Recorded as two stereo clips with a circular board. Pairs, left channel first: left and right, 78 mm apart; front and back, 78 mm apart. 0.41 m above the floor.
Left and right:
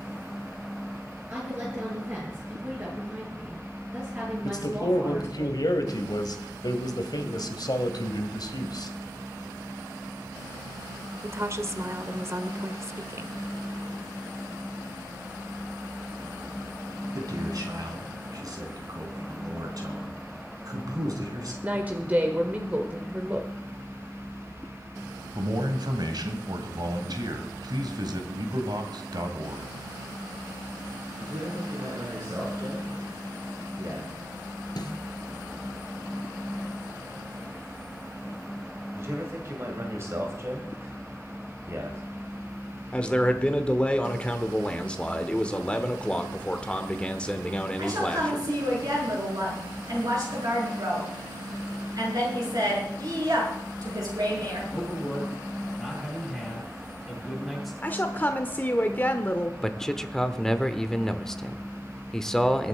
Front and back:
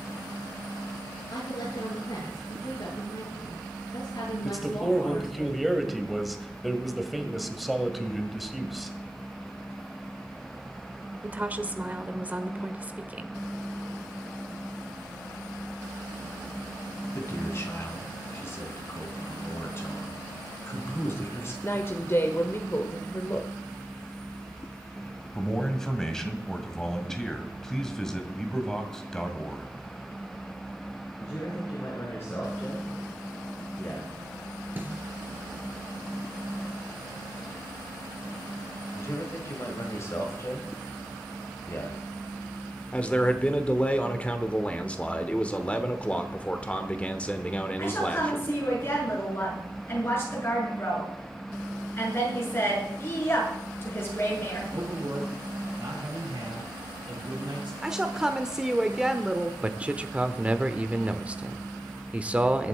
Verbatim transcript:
It's the core of her peculiarity was that it was the faintness of solitude and disuse. Natasha smiled and was on the point of speaking. The dear child, she said to Cole in a lower tone, composed of this. Night and day were mingled in her look. For more information or to volunteer, please visit LibriVox dot org. Did you ever do that by yourself, Jeff? Yeah. Did you ever think you might run yourself, Jeff? Yeah. As there had been a delay on account of the landslide, it was eleven o'clock before Tom began sending out any flashes. I shall come and see you again, little one, and watch the garden grow. And then he said, "Gee up," to his gray mare. I shall come and see you again, little. But Chichikov never even noticed him. He saw in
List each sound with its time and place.
1.3 s a woman speaking: 30° right, 9.5 m
4.4 s a man speaking: 90° left, 1.9 m
11.2 s a woman speaking: 120° right, 1.0 m
17.1 s a man speaking: 55° right, 3.5 m
21.6 s a woman speaking: 35° right, 1.2 m
25.4 s a man speaking: 80° right, 2 m
31.2 s a man speaking: 55° right, 4.5 m
34.8 s a snare drum: 115° left, 2.5 m
39.0 s a man speaking: 45° right, 2.5 m
42.9 s a man speaking: 40° left, 1.1 m
47.8 s a woman speaking: 60° right, 7 m
54.7 s a man speaking: straight behind, 8.5 m
57.8 s a woman speaking: 110° left, 0.9 m
59.6 s a man speaking: 160° left, 0.8 m